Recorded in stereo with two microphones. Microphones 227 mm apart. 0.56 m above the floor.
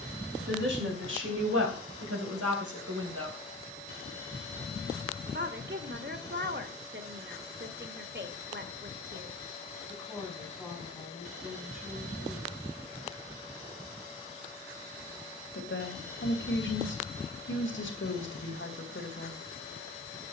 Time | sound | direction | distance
0.4 | a woman speaking | 50° right (ahead or behind) | 4 m
5.3 | a woman speaking | 45° right (ahead or behind) | 1.4 m
9.9 | a woman speaking | centre (ahead or behind) | 4 m
15.6 | a woman speaking | 50° left (ahead or behind) | 2.5 m